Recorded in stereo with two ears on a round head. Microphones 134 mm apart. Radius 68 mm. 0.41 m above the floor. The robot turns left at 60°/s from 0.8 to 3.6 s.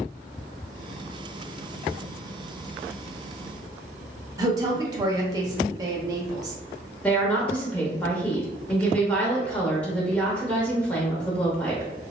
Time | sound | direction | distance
4.4 | a woman speaking | 25° right (ahead or behind) | 1.0 m
7.0 | a woman speaking | 10° left (ahead or behind) | 1.0 m